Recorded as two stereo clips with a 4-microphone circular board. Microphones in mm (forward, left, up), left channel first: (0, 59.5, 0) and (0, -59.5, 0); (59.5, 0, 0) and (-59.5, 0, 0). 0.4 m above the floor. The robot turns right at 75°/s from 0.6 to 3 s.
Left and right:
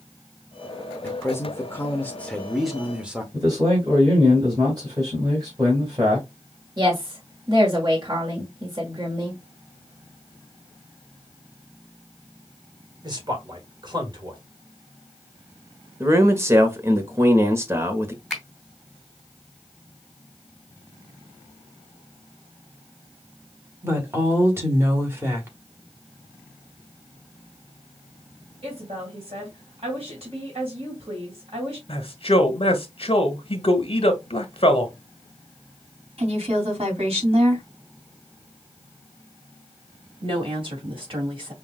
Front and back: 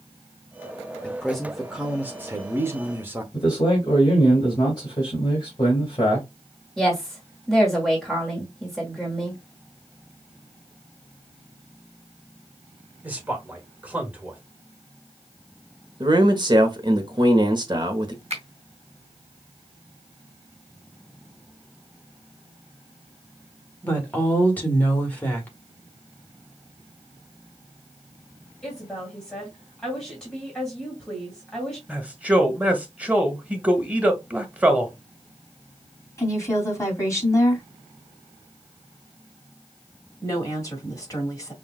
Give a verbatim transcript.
At present, the colonists had reason on their side. But this link or union does not sufficiently explain the fact. Yes, there's a way, Carling, he said grimly. His spotlight clung to it. The room itself, in the Queen Anne style, with the but all to no effect. Isabel, he said, I wish it to be as you please. I wish... Master Joe, Master Joe, he go eat up blackfellow. Can you feel the vibration there? No answer from the sternly set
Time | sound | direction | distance
1.0 | a man speaking | 60° left | 0.8 m
3.3 | a man speaking | 45° right | 2 m
6.8 | a woman speaking | 90° right | 1.5 m
13.0 | a man speaking | 110° right | 1.7 m
16.0 | a man speaking | 150° right | 1.1 m
18.3 | a finger snap | straight behind | 2 m
23.8 | a woman speaking | 55° right | 1.5 m
28.6 | a woman speaking | 80° right | 2.5 m
31.9 | a man speaking | 105° left | 1.2 m
36.2 | a woman speaking | 65° right | 2 m
40.2 | a woman speaking | 55° right | 1.9 m